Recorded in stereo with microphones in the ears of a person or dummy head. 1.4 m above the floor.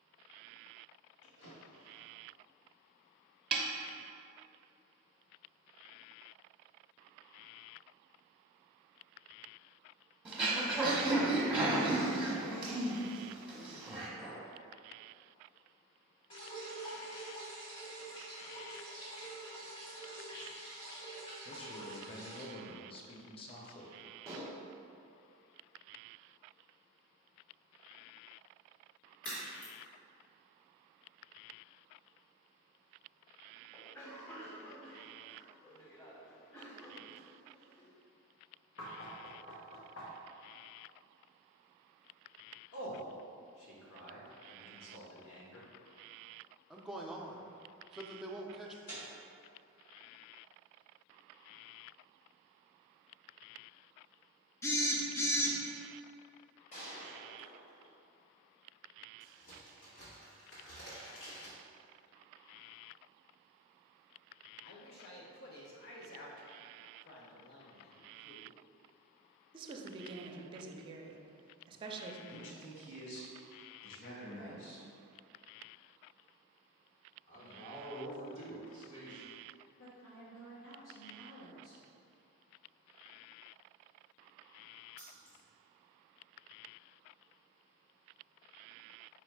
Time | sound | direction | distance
1.2 | a drawer | 55° left (ahead or behind) | 2.0 m
3.5 | a snare drum | 5° right (ahead or behind) | 0.7 m
10.2 | throat clearing | 5° right (ahead or behind) | 1.2 m
14.2 | a clink | 55° left (ahead or behind) | 1.3 m
16.3 | dripping | 25° left (ahead or behind) | 1.1 m
21.4 | a man speaking | 35° left (ahead or behind) | 0.7 m
24.2 | dishes clattering | centre (ahead or behind) | 0.5 m
29.2 | a crack | 30° left (ahead or behind) | 1.7 m
33.7 | a cough | 10° left (ahead or behind) | 0.7 m
38.8 | knocking | 60° left (ahead or behind) | 0.8 m
42.7 | a man speaking | 90° left | 1.1 m
46.7 | a man speaking | centre (ahead or behind) | 0.5 m
48.9 | tearing paper | 65° left (ahead or behind) | 2.0 m
54.6 | a phone buzzing | 15° left (ahead or behind) | 0.5 m
56.7 | a gunshot | 50° left (ahead or behind) | 1.3 m
59.2 | a crack | 60° left (ahead or behind) | 1.4 m
64.6 | a man speaking | 55° left (ahead or behind) | 0.7 m
69.5 | a woman speaking | 30° right (ahead or behind) | 0.5 m
72.3 | a man speaking | 65° left (ahead or behind) | 1.4 m
77.3 | a man speaking | 55° left (ahead or behind) | 1.7 m
79.8 | a woman speaking | 75° left (ahead or behind) | 1.1 m
85.0 | keys jangling | 70° left (ahead or behind) | 1.6 m